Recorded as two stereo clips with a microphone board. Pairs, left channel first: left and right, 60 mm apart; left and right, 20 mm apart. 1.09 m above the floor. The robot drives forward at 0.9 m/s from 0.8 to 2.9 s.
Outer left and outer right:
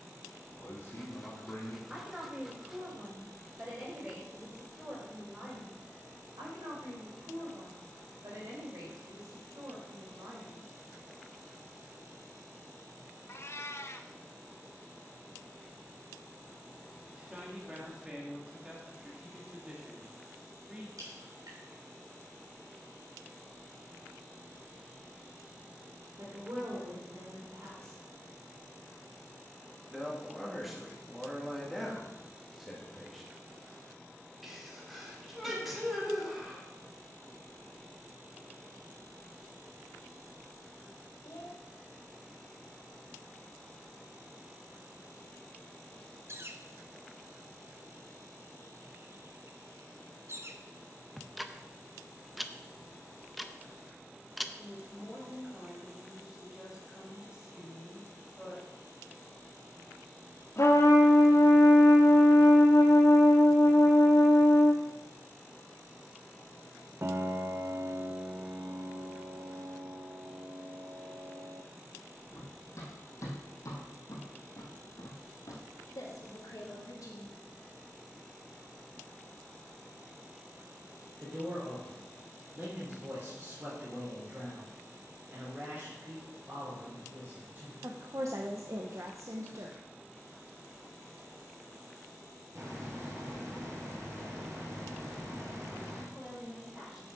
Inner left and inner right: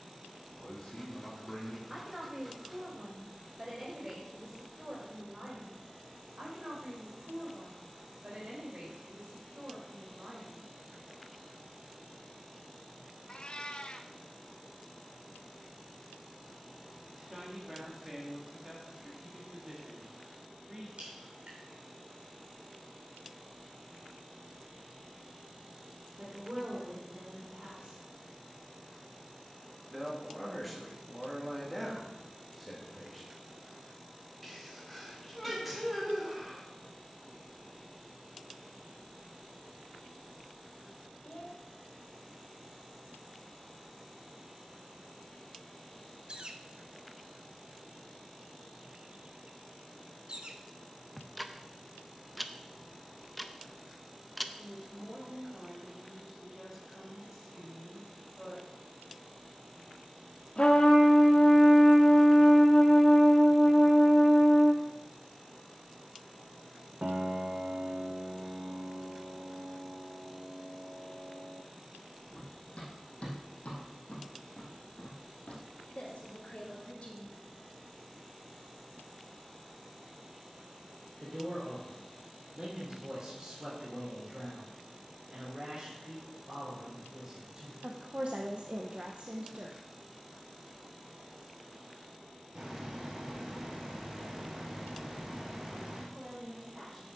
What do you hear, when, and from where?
0.5 s a man speaking: 30° left (ahead or behind), 2.5 m; by 1.8 s 50° left (ahead or behind), 1.6 m
1.9 s a woman speaking: 20° right (ahead or behind), 5 m; by 5.8 s 25° right (ahead or behind), 4.5 m
6.4 s a woman speaking: 80° right, 4.5 m
13.3 s a cat meowing: 45° left (ahead or behind), 0.6 m
17.1 s a man speaking: 15° right (ahead or behind), 1.9 m
21.0 s a crack: 75° right (ahead or behind), 3.5 m
26.2 s a woman speaking: 60° right (ahead or behind), 3 m
29.9 s a man speaking: 5° right (ahead or behind), 2 m
34.4 s a sneeze: 5° right (ahead or behind), 3.5 m
41.2 s a child speaking: 70° left (ahead or behind), 3.5 m
46.3 s a bird: 45° right (ahead or behind), 0.7 m
51.2 s ticking: centre (ahead or behind), 0.5 m
54.6 s a woman speaking: 15° right (ahead or behind), 5.5 m
60.6 s a trumpet: 55° left (ahead or behind), 0.9 m
67.0 s a piano: 40° right (ahead or behind), 0.6 m
72.3 s running footsteps: 50° left (ahead or behind), 3.5 m; by 75.6 s 65° left (ahead or behind), 2.5 m
76.0 s a woman speaking: 75° left (ahead or behind), 2.5 m
81.2 s a man speaking: 35° right (ahead or behind), 3.5 m
87.8 s a woman speaking: 55° right (ahead or behind), 0.7 m
92.5 s a hiss: 50° right (ahead or behind), 4 m
96.1 s a woman speaking: 10° right (ahead or behind), 3.5 m